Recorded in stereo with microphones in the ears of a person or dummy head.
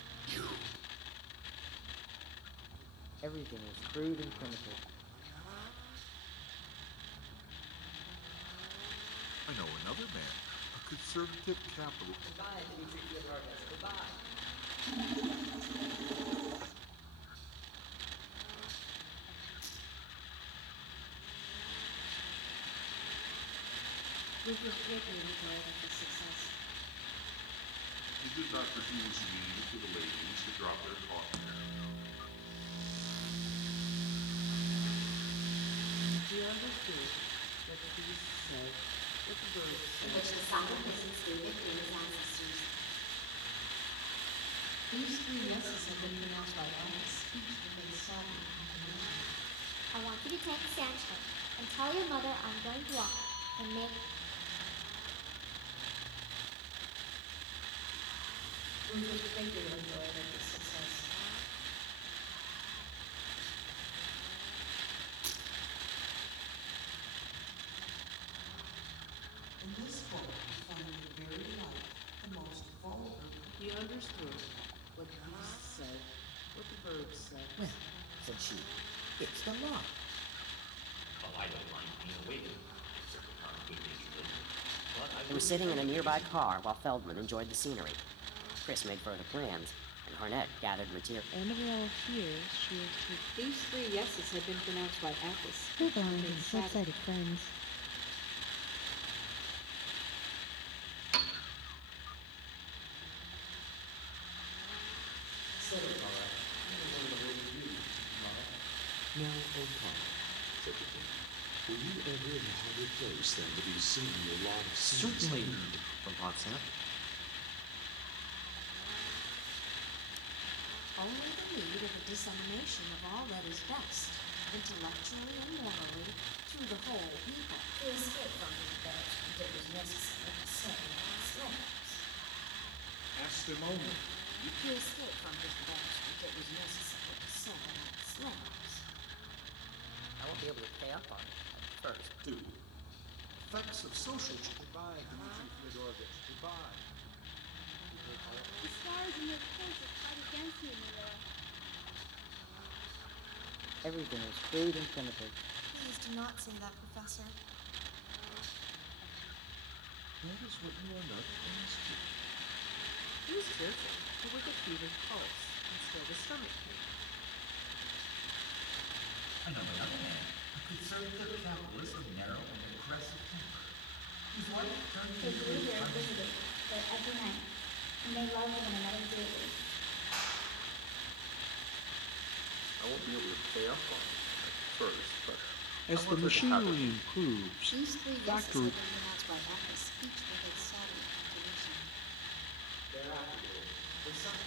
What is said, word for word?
Everything was crude and primitive. I know another man, a conservative capitalist. Goodbye, Dimitri Fyodorovich. Goodbye. We feel greatly regret of this success. He did not refuse immediately to the ladies to drop their coffee. He understood that peace said what the birds said. Which the sound of business David and his ancestors. These three yeses have been pronounced by Ellis, each with a sound. I want you to take Sancho and tell your mother I'm going to walk and make. We will greatly enjoy this success. In this book, we find the very life, the most vulgar. He understood what the beast said, what the birds said. Well, said she, it's the law. Oh, I don't mind being awakened. He was sitting in a nearby car while Feldman enjoyed the scenery. Chris made further plans, and Harnett gathered material. Emilie hears she is to... These three yeses had been pronounced by Atlas. We're going to be short-sighted friends. Now, O'Connor, said the king, were you ever in a harder place than to be singing a lot of scenes? Certainly, from Potsdam. Only the need of a dissemination of all that is best, intellectually and morally, through the whole people. The escape from his bed that was necessary to set slaves. Ask them only. To escape from his banishment, it was necessary to set slaves. I won't be able to pay up on it at first. Two. Effects of social change. Goodbye, Dimitri Fyodorovich. Goodbye. The stars in your course are quite against me, Miller. Everything is crude and primitive. Please do not say that, Professor. That is what you are not pleased with. He was fearful to look at Peter's pulse and still the stomach pain. I know another man, a conservative capitalist of narrow and aggressive temper. His wife turned to the here and visited there every night, and they loved one another dearly. I won't be able to pay up on it at first, but as the machinery improves, these three factory have been pronounced by Atlas, each with its solid contribution. Thereafter, the second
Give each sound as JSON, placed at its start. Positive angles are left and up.
{"t": 0.3, "sound": "whispering", "side_deg": -65, "distance_m": 1.3}
{"t": 3.2, "sound": "a man speaking", "side_deg": 10, "distance_m": 0.7}
{"t": 9.5, "sound": "a man speaking", "side_deg": 70, "distance_m": 0.7}
{"t": 12.2, "sound": "a man speaking", "side_deg": 35, "distance_m": 7.0}
{"t": 14.9, "sound": "a splash", "side_deg": -15, "distance_m": 0.8}
{"t": 19.6, "sound": "breaking glass", "side_deg": 45, "distance_m": 7.5}
{"t": 24.4, "sound": "a woman speaking", "side_deg": 85, "distance_m": 3.5}
{"t": 28.2, "sound": "a man speaking", "side_deg": 70, "distance_m": 3.5}
{"t": 31.3, "sound": "a microwave", "side_deg": -60, "distance_m": 1.6}
{"t": 36.3, "sound": "a woman speaking", "side_deg": 75, "distance_m": 1.9}
{"t": 40.0, "sound": "a woman speaking", "side_deg": 85, "distance_m": 7.5}
{"t": 44.9, "sound": "a woman speaking", "side_deg": 60, "distance_m": 9.0}
{"t": 49.9, "sound": "a woman speaking", "side_deg": -30, "distance_m": 2.0}
{"t": 52.9, "sound": "a bell", "side_deg": 60, "distance_m": 1.7}
{"t": 58.9, "sound": "a woman speaking", "side_deg": -20, "distance_m": 8.5}
{"t": 65.2, "sound": "breaking glass", "side_deg": -5, "distance_m": 2.0}
{"t": 69.6, "sound": "a woman speaking", "side_deg": 55, "distance_m": 9.0}
{"t": 73.6, "sound": "a woman speaking", "side_deg": 65, "distance_m": 3.0}
{"t": 77.6, "sound": "a man speaking", "side_deg": -45, "distance_m": 1.2}
{"t": 81.2, "sound": "a man speaking", "side_deg": 40, "distance_m": 6.5}
{"t": 85.3, "sound": "a man speaking", "side_deg": -15, "distance_m": 0.6}
{"t": 91.3, "sound": "a woman speaking", "side_deg": 40, "distance_m": 0.5}
{"t": 93.4, "sound": "a woman speaking", "side_deg": 5, "distance_m": 1.7}
{"t": 95.8, "sound": "a woman speaking", "side_deg": 40, "distance_m": 0.5}
{"t": 101.1, "sound": "a piano", "side_deg": -60, "distance_m": 2.5}
{"t": 105.5, "sound": "a man speaking", "side_deg": 65, "distance_m": 8.5}
{"t": 109.1, "sound": "a man speaking", "side_deg": -50, "distance_m": 2.0}
{"t": 114.8, "sound": "a man speaking", "side_deg": 10, "distance_m": 1.5}
{"t": 121.0, "sound": "a woman speaking", "side_deg": 70, "distance_m": 2.5}
{"t": 127.8, "sound": "a woman speaking", "side_deg": -15, "distance_m": 8.0}
{"t": 133.2, "sound": "a man speaking", "side_deg": 45, "distance_m": 3.0}
{"t": 134.6, "sound": "a woman speaking", "side_deg": 75, "distance_m": 2.5}
{"t": 140.2, "sound": "a man speaking", "side_deg": -70, "distance_m": 1.5}
{"t": 142.2, "sound": "a man speaking", "side_deg": -80, "distance_m": 4.0}
{"t": 144.6, "sound": "a man speaking", "side_deg": -75, "distance_m": 1.8}
{"t": 148.6, "sound": "a woman speaking", "side_deg": 40, "distance_m": 1.4}
{"t": 153.8, "sound": "a man speaking", "side_deg": 0, "distance_m": 0.7}
{"t": 155.7, "sound": "a woman speaking", "side_deg": -75, "distance_m": 2.5}
{"t": 160.2, "sound": "a man speaking", "side_deg": -60, "distance_m": 1.1}
{"t": 163.3, "sound": "a woman speaking", "side_deg": 60, "distance_m": 1.4}
{"t": 169.4, "sound": "a man speaking", "side_deg": 75, "distance_m": 8.5}
{"t": 175.2, "sound": "a woman speaking", "side_deg": 45, "distance_m": 6.5}
{"t": 180.1, "sound": "a clap", "side_deg": 5, "distance_m": 8.0}
{"t": 182.8, "sound": "a man speaking", "side_deg": -65, "distance_m": 2.5}
{"t": 185.9, "sound": "a man speaking", "side_deg": 35, "distance_m": 0.6}
{"t": 187.7, "sound": "a woman speaking", "side_deg": -85, "distance_m": 4.0}
{"t": 192.9, "sound": "a man speaking", "side_deg": 35, "distance_m": 6.5}